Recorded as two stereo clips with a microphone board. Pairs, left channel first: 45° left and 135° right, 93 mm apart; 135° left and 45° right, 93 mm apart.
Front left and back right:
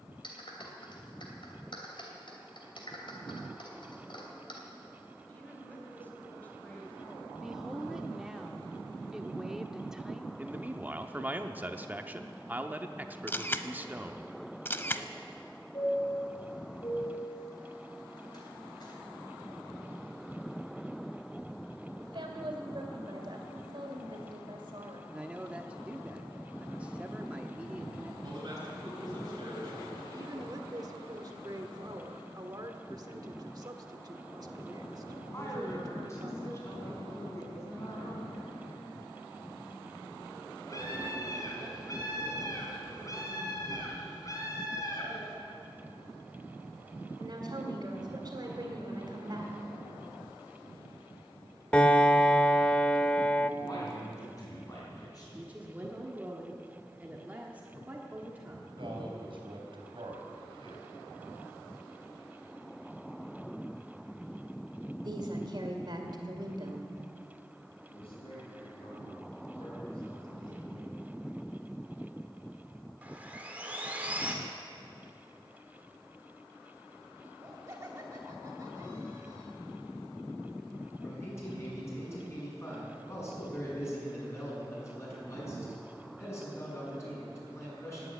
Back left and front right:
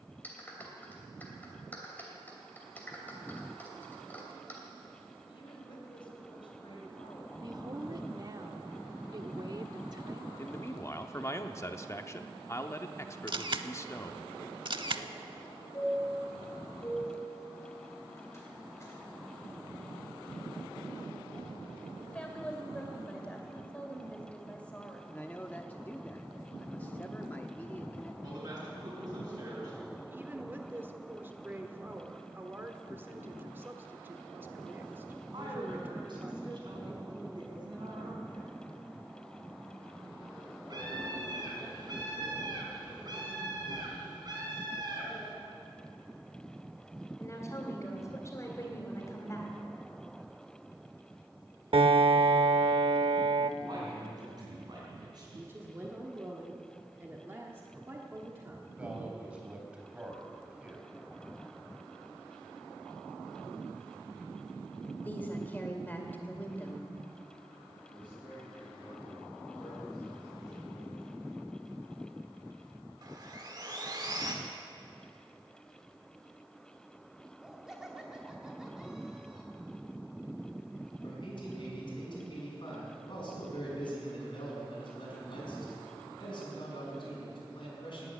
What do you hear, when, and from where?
0.2 s a clap: 65° left, 2.5 m
5.3 s a woman speaking: 120° left, 3 m
7.4 s a woman speaking: 55° right, 1.0 m
10.4 s a man speaking: 170° left, 0.8 m
13.3 s a camera shutter: 20° right, 0.6 m
15.7 s a chime: 80° left, 3.5 m
22.0 s a woman speaking: 150° right, 2 m
25.1 s a man speaking: 175° left, 0.6 m
28.2 s a man speaking: 85° right, 6.5 m
30.1 s a woman speaking: 105° right, 1.3 m
35.3 s a woman speaking: 15° right, 4.5 m
40.7 s a scream: 5° right, 4.5 m
47.2 s a woman speaking: 170° right, 2.5 m
51.7 s a piano: 30° right, 0.5 m
53.6 s a man speaking: 10° right, 4 m
55.3 s a woman speaking: 80° right, 1.3 m
58.8 s a man speaking: 120° right, 3.5 m
65.0 s a woman speaking: 155° right, 2 m
67.9 s a man speaking: 55° left, 4.5 m
73.0 s sawing: 65° right, 1.6 m
77.2 s laughter: 125° right, 1.2 m
81.0 s a man speaking: 105° left, 6 m